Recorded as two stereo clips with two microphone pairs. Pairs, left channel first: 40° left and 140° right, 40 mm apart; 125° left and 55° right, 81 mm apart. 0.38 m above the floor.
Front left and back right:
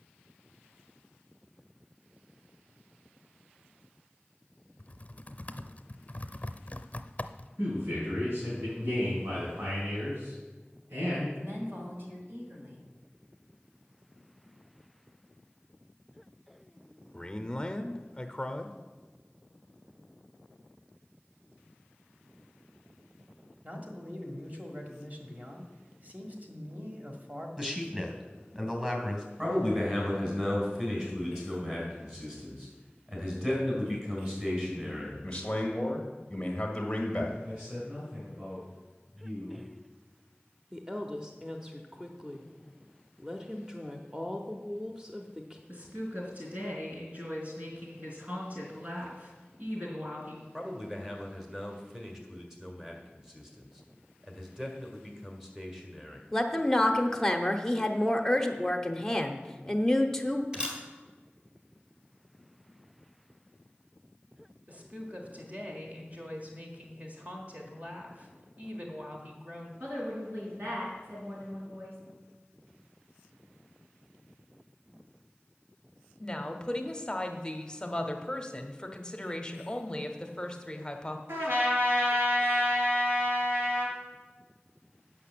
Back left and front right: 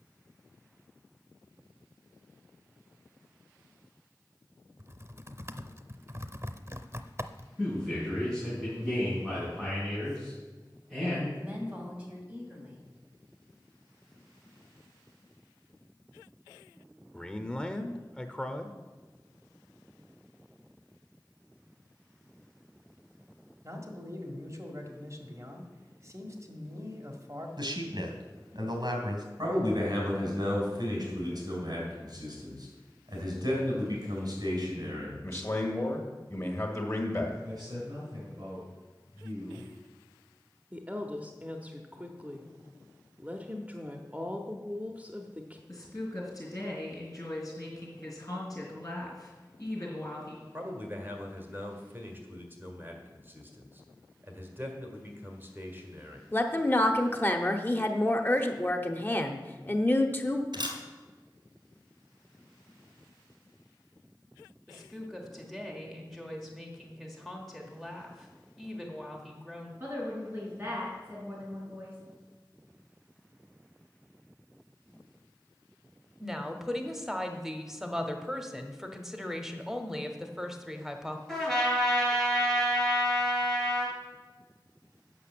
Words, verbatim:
Two victories had been gained by the pioneers, and The men volunteered eagerly. Greenland? I cried. Not to believe in mutual recognition beyond seems to me a far The sheep net and the labyrinth. Probably the hamlet has now finished with its nomadic existence, and has definitely become stationary. Miss Langmore, you may have the ring back. I said nothing about you. The eldest answered quickly. Let him drive all the wolves of the king. The spook of today enjoys making his haunted laugh, even while he... Probably the hamlet has now finished with its nomadic existence, and has definitely become stationary. Let them knock and clamor. He had more urgent work in hand, and knew too... The spook of today enjoys making his haunted laugh, even while he groaned. Mother wouldn't believe that, said more than one voice. Now, putting aside the some other person for consideration only of the first three hypotheses.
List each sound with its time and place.
4.8 s typing on a keyboard: 10° right, 0.5 m
7.6 s a man speaking: 150° right, 3.5 m
11.3 s a woman speaking: 130° right, 2.5 m
17.1 s a man speaking: 75° left, 0.8 m
23.6 s a man speaking: 105° right, 1.6 m
27.6 s a man speaking: 75° right, 2.5 m
29.4 s a man speaking: 90° right, 3.5 m
35.2 s a man speaking: 105° left, 1.5 m
37.4 s a man speaking: 90° right, 4 m
40.7 s a woman speaking: 105° right, 0.8 m
45.7 s a woman speaking: 165° left, 3.5 m
50.5 s a man speaking: 85° right, 1.6 m
56.3 s a woman speaking: 110° left, 0.8 m
60.5 s a camera shutter: 75° right, 1.5 m
64.7 s a woman speaking: 150° right, 1.5 m
69.8 s a woman speaking: 125° right, 4.5 m
76.2 s a woman speaking: 20° left, 0.9 m
81.3 s a trumpet: 150° right, 2.5 m